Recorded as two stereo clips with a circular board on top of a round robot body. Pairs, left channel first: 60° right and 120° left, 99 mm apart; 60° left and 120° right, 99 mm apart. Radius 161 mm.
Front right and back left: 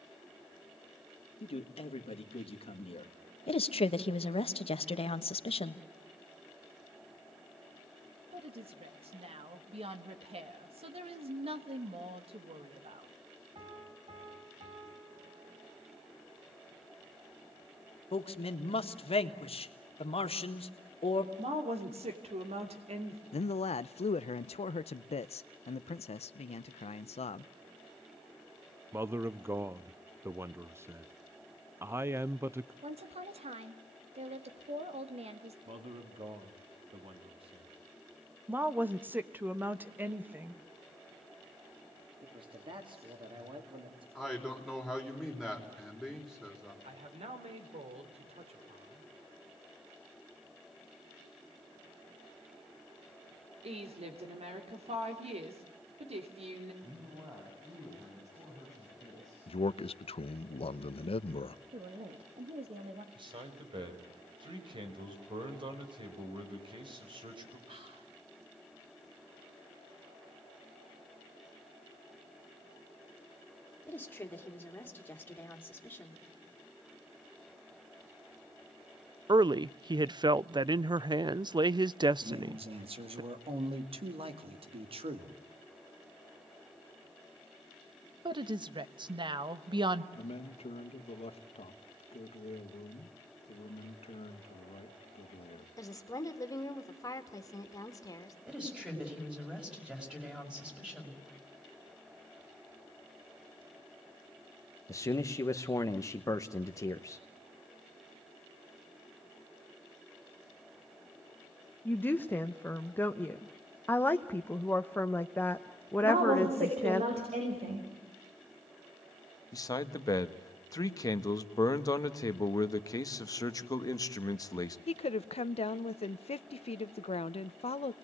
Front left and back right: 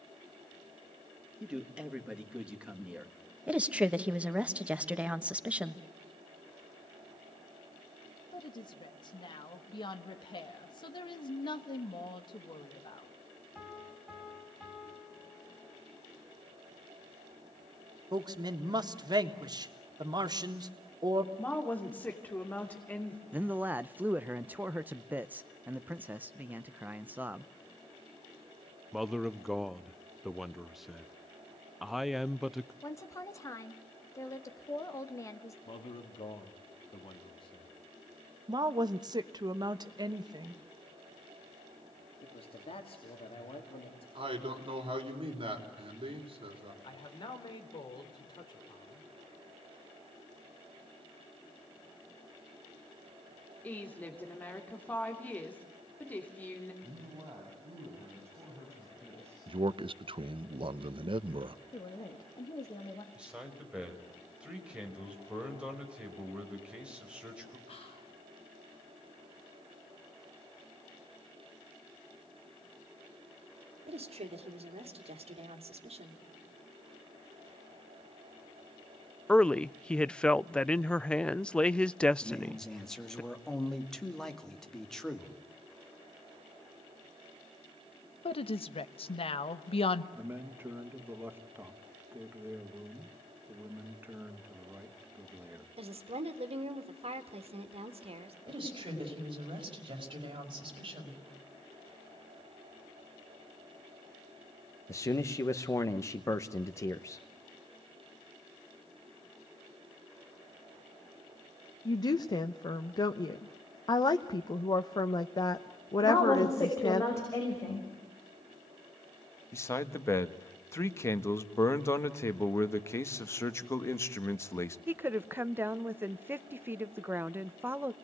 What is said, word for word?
You do everybody good you come near. It is true that he was arrested yesterday on suspicion. But it is wrecked now, beyond repair, so there is nothing more to worry about. Spokesmen must vanquish the Martians, or... Ma wasn't sick to amount to anything. Then the lad flew at her and tore her to bits, and the princess began to cry and sob. Mother of God, the Wanderer said, I am but a... Once upon a time, there lived a poor old man whose... Mother of God, the Wanderer said. Ma wasn't sick to amount to anything. It was to that school that I went when it... I don't know how you mean that, Andy, says I. I have now made bold to touch upon... He's lived in America five years, but if you... York is between London and Edinburgh. They were late, and he was the only one. Beside the bed, three candles burned on a table where the case of surgical... It is true that he was arrested yesterday on suspicion. Early, he had felt that in her hands lay his destiny. Man's answers were only too likely to be true. But it is wrecked now, beyond... The men turned to the left top, go to their room. The women turned to the right, go to theirs. There's a splendid living room with a fireplace in it downstairs. It is true that he was arrested yesterday on suspicion. As soon as she was sworn in, she burst into tears. You do stand firm, don't you? I like people who are firm like that, whatever it is they stand for. Beside the bed, three candles burned on a table where the case of surgical instruments lay. He could have come down within fifty feet of the ground and followed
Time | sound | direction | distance
1.4 | a man speaking | 40° right | 2 m
3.5 | a woman speaking | 45° right | 1.5 m
8.3 | a woman speaking | 100° left | 2.0 m
13.6 | a piano | 155° left | 5 m
18.1 | a man speaking | 75° right | 2 m
21.4 | a woman speaking | 135° left | 3 m
23.3 | a man speaking | 45° right | 0.5 m
28.9 | a man speaking | 155° left | 0.7 m
32.8 | a woman speaking | 120° left | 2.5 m
35.6 | a man speaking | 95° left | 3 m
38.5 | a woman speaking | 170° right | 1.3 m
42.2 | a man speaking | 85° left | 3 m
44.1 | a man speaking | 155° right | 5 m
46.8 | a man speaking | 105° left | 4 m
53.6 | a woman speaking | 135° left | 3 m
56.8 | a man speaking | 175° left | 8 m
59.5 | a man speaking | 85° right | 0.9 m
61.7 | a woman speaking | 110° left | 3 m
63.1 | a man speaking | 160° left | 4.5 m
67.7 | whispering | 90° left | 6 m
73.8 | a woman speaking | 130° right | 3 m
79.3 | a man speaking | 135° left | 0.6 m
82.2 | a man speaking | 145° left | 2.5 m
88.2 | a woman speaking | 80° left | 1.5 m
90.1 | a man speaking | 50° right | 1.9 m
95.8 | a woman speaking | 115° right | 2.5 m
98.5 | a woman speaking | 160° right | 6.5 m
104.9 | a man speaking | straight ahead | 1.0 m
111.8 | a woman speaking | 10° left | 1.0 m
116.0 | a woman speaking | 120° left | 5.5 m
119.5 | a man speaking | 5° right | 1.3 m
124.9 | a woman speaking | 50° right | 1.0 m